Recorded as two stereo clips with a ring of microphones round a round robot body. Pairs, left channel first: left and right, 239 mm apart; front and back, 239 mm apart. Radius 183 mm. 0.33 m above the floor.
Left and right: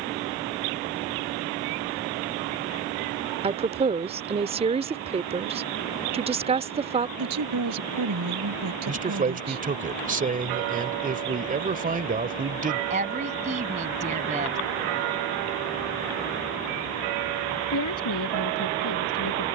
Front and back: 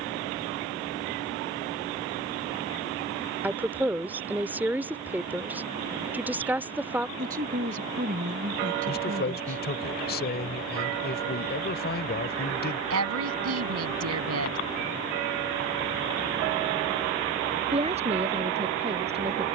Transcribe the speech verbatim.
I propose, in a series of papers, to discuss the fact that you guys accordingly. Mister Fledgeby took it, saying, and if we ever find out who did... Every evening, dear Vic. He asked me if I would take pains to make it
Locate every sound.
3.4 s a woman speaking: 105° right
7.2 s a woman speaking: 115° right
8.9 s a man speaking: 40° right
12.9 s a woman speaking: 155° right
17.7 s a woman speaking: 115° left